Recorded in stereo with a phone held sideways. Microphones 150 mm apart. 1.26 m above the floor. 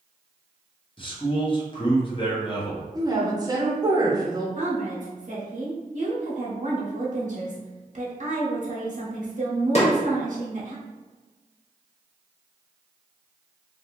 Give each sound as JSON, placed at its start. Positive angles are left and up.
{"t": 1.0, "sound": "a man speaking", "side_deg": 35, "distance_m": 0.8}
{"t": 3.0, "sound": "a woman speaking", "side_deg": -25, "distance_m": 0.7}
{"t": 4.5, "sound": "a woman speaking", "side_deg": -55, "distance_m": 0.7}
{"t": 9.8, "sound": "a snare drum", "side_deg": 45, "distance_m": 0.7}